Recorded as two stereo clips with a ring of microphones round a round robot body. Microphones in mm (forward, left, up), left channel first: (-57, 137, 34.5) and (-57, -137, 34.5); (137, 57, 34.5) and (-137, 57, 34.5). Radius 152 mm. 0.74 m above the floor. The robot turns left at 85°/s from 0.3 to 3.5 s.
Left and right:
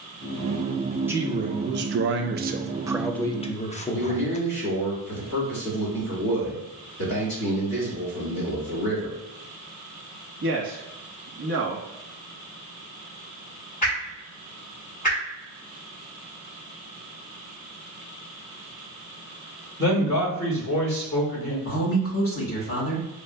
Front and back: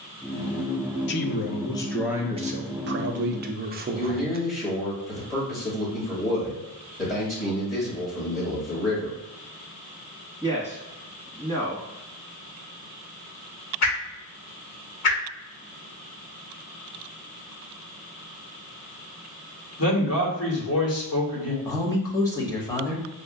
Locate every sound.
1.1 s a man speaking: 10° right, 0.5 m; by 4.5 s 145° left, 0.5 m
3.9 s a man speaking: 60° left, 1.7 m
10.4 s a man speaking: 75° right, 1.3 m
13.8 s a whoosh: 25° left, 1.6 m
19.8 s a man speaking: 30° left, 1.8 m
21.6 s a man speaking: 75° left, 1.3 m